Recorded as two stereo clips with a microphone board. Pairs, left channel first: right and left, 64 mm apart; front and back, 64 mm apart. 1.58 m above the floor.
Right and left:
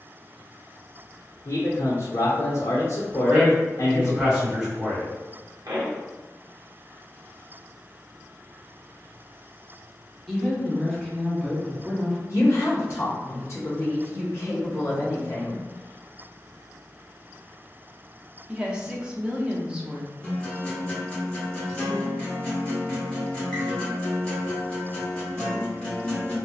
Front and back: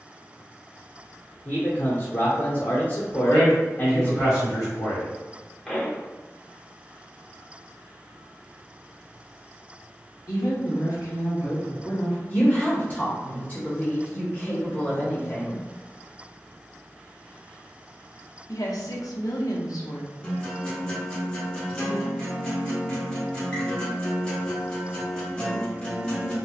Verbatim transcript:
He becomes Rockland's ardent supporter okay. and Keep his the passengers quiet. Even the Rev Canal boat will bring off... You have taught me to believe you capable of anything. He has six millions worth.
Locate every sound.
1.4 s a man speaking: 60° right, 0.6 m
3.3 s a man speaking: 15° left, 1.5 m
5.7 s a pop: 85° left, 0.8 m
10.3 s a woman speaking: straight ahead, 1.1 m
12.3 s a woman speaking: 60° right, 0.8 m
18.5 s a woman speaking: 15° left, 0.7 m
20.2 s a guitar: 50° right, 1.0 m